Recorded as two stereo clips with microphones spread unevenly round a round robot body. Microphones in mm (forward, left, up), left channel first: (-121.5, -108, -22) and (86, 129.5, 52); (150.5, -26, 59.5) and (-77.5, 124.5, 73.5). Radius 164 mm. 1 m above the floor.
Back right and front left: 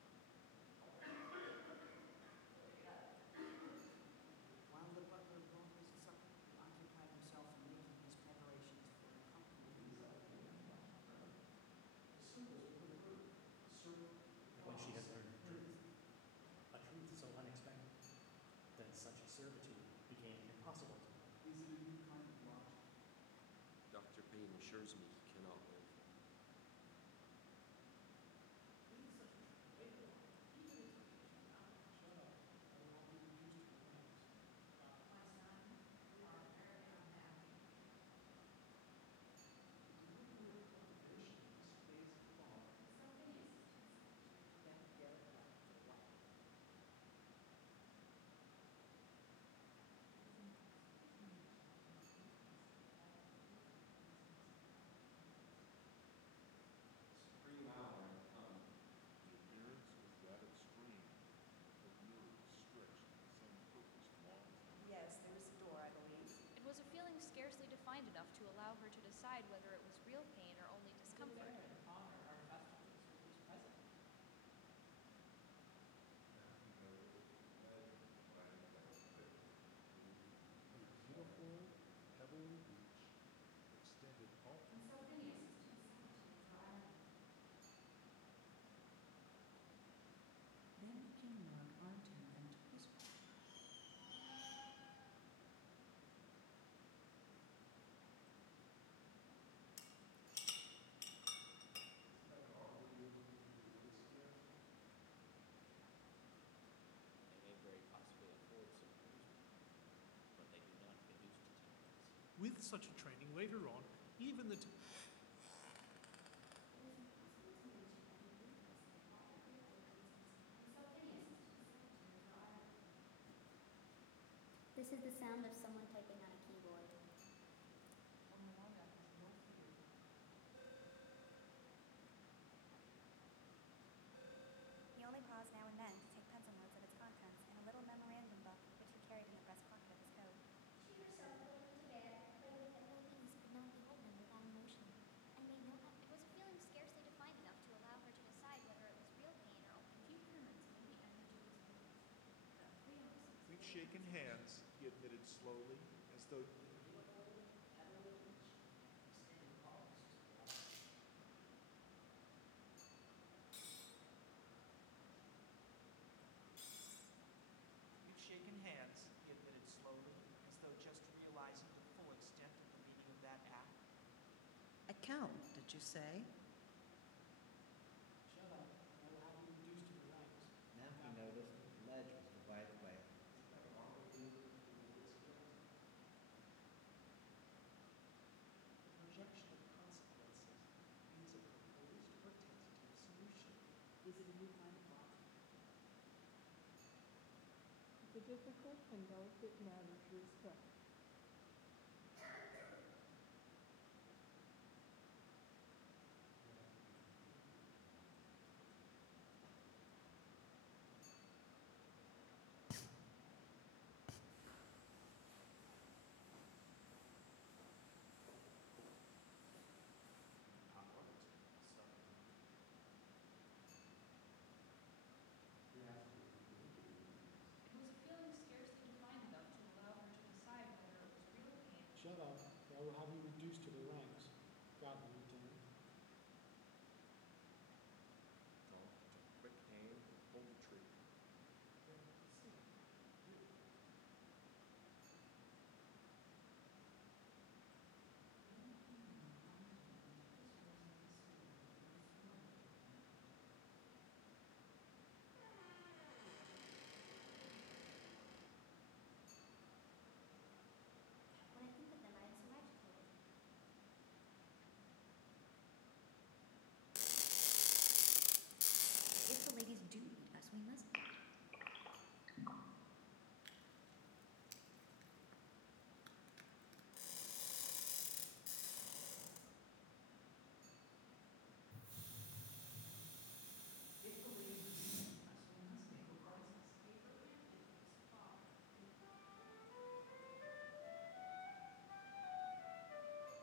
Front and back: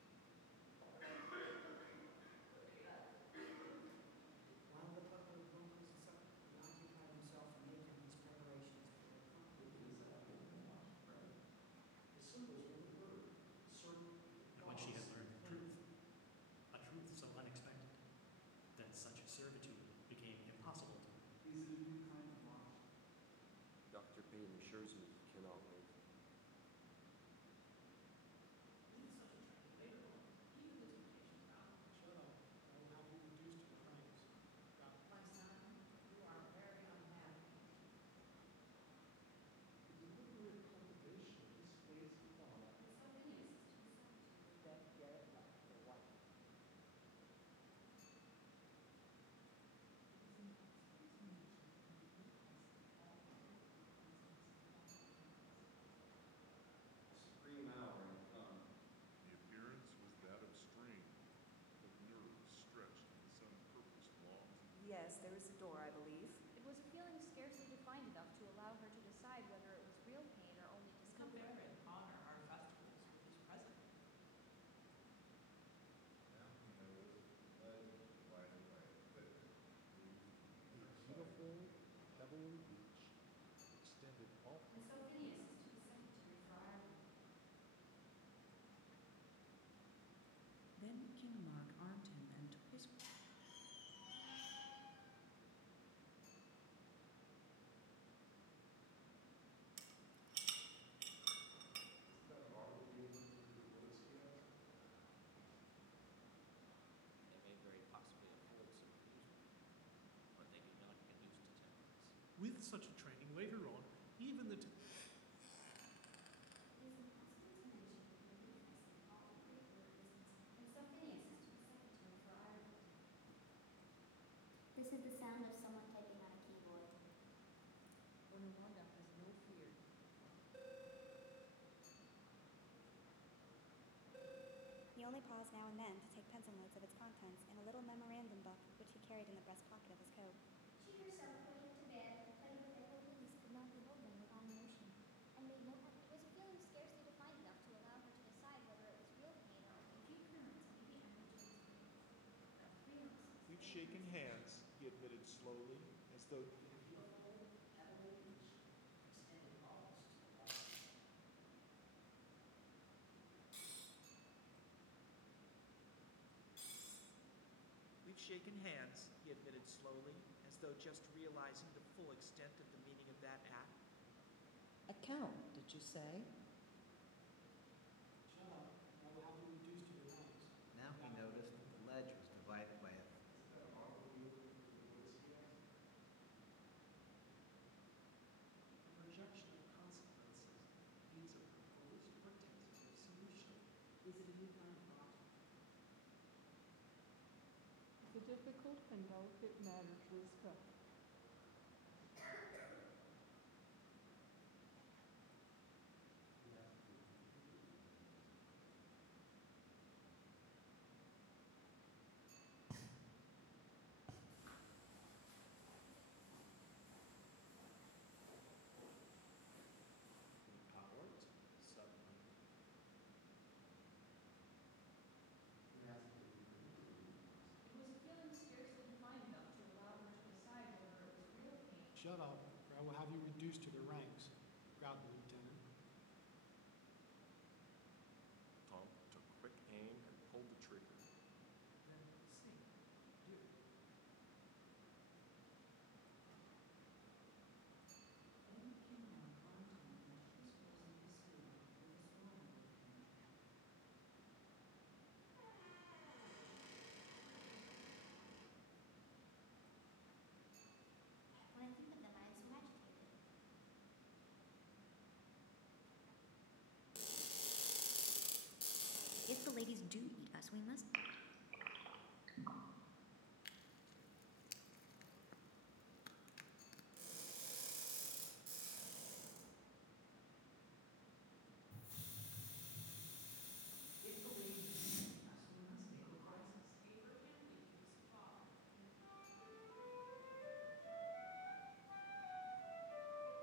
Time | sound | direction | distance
0.8 | a cough | 15° left | 5 m
4.7 | a man speaking | 150° right | 1.8 m
9.5 | a woman speaking | 20° left | 6 m
12.1 | a man speaking | 30° left | 5 m
14.6 | a man speaking | 40° right | 1.3 m
21.4 | a man speaking | 75° right | 1.6 m
23.9 | a man speaking | 130° right | 0.8 m
28.9 | a man speaking | 35° right | 4.5 m
31.9 | a man speaking | 105° left | 2 m
35.1 | a woman speaking | 70° left | 5 m
39.9 | a man speaking | 120° right | 2.5 m
42.8 | a woman speaking | 5° left | 5.5 m
44.6 | a man speaking | 110° right | 1.0 m
50.1 | a woman speaking | 50° left | 6 m
57.1 | a man speaking | 35° left | 6 m
59.2 | a man speaking | 130° left | 1.0 m
64.7 | a woman speaking | 50° left | 1.2 m
66.6 | a woman speaking | 130° right | 0.7 m
71.1 | a woman speaking | 30° right | 1.8 m
76.3 | a man speaking | 75° left | 5.5 m
80.7 | a man speaking | 155° right | 0.7 m
84.7 | a woman speaking | straight ahead | 4.5 m
90.8 | a woman speaking | 15° right | 0.9 m
93.0 | a squeak | 50° right | 0.9 m
99.8 | a rattle | 150° left | 1.4 m
102.1 | a man speaking | 55° left | 5 m
107.3 | a man speaking | 170° left | 1.0 m
112.4 | a man speaking | 165° right | 0.6 m
114.8 | a squeak | 5° right | 0.7 m
116.7 | a woman speaking | 20° right | 4 m
120.6 | a woman speaking | 40° left | 5.5 m
123.2 | typing on a keyboard | 70° right | 0.7 m
128.3 | a woman speaking | 20° left | 1.1 m
130.5 | a phone ringing | 60° left | 2 m
135.0 | a woman speaking | 35° left | 0.6 m
140.8 | a woman speaking | 40° right | 5 m
142.9 | a woman speaking | 130° right | 1.2 m
146.0 | a woman speaking | 135° right | 1.0 m
149.9 | a woman speaking | 80° right | 1.7 m
153.5 | a man speaking | 90° right | 0.6 m
156.6 | a man speaking | 45° right | 3.5 m
160.5 | crumpling | 50° left | 2 m
163.5 | cutlery clinking | 60° right | 3 m
168.1 | a man speaking | 15° left | 0.7 m
174.9 | a woman speaking | 100° right | 0.6 m
178.3 | a man speaking | 170° right | 1.6 m
180.7 | a man speaking | 25° right | 0.9 m
183.3 | a man speaking | 65° right | 4 m
188.8 | a man speaking | 175° left | 1.5 m
194.0 | a man speaking | 75° right | 0.9 m
198.0 | a woman speaking | 150° left | 0.5 m
202.2 | a cough | 30° left | 4.5 m
206.4 | a man speaking | 40° right | 3.5 m
212.7 | a pop | 150° right | 0.5 m
214.3 | footsteps | straight ahead | 2 m
220.5 | a man speaking | 15° left | 1.4 m
225.7 | a man speaking | 40° right | 3 m
227.7 | a woman speaking | 110° right | 3 m
232.0 | a man speaking | 30° right | 0.8 m
238.7 | a man speaking | 110° left | 0.7 m
241.8 | a man speaking | 15° right | 1.0 m
248.4 | a woman speaking | 100° left | 2 m
255.3 | a squeak | 65° right | 1.7 m
261.5 | a woman speaking | 50° right | 1.7 m
266.9 | crushing | 105° right | 0.6 m
269.3 | a woman speaking | 20° right | 0.6 m
270.9 | a gasp | 135° left | 1.4 m
273.4 | tearing paper | 10° right | 0.6 m
276.9 | crushing | 140° right | 3 m
281.7 | a hiss | straight ahead | 1.8 m
284.0 | a woman speaking | 80° right | 4 m
286.8 | a woman speaking | 10° right | 4 m
289.0 | a flute | 75° right | 1.7 m